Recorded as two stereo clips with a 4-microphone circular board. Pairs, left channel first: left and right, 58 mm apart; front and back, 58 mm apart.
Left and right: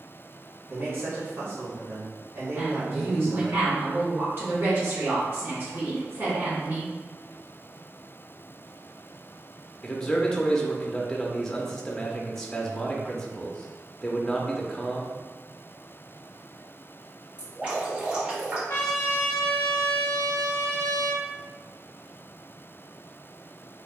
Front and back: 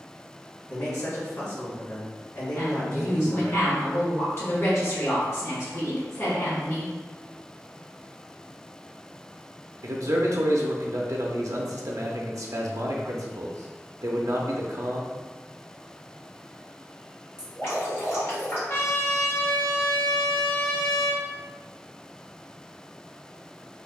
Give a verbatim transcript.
They make such a fuss over them, and they and not use when Anna will walk to the registry office next week, said Anthony. If observatories were conducted on these unsystematic and spasmodic principles, they would not be the calm.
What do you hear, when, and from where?
0.7 s a man speaking: 40° right, 1.9 m
2.5 s a woman speaking: 40° right, 1.7 m
9.8 s a man speaking: 170° left, 0.6 m
17.4 s dripping: 30° right, 1.7 m
18.7 s a trumpet: 35° left, 1.0 m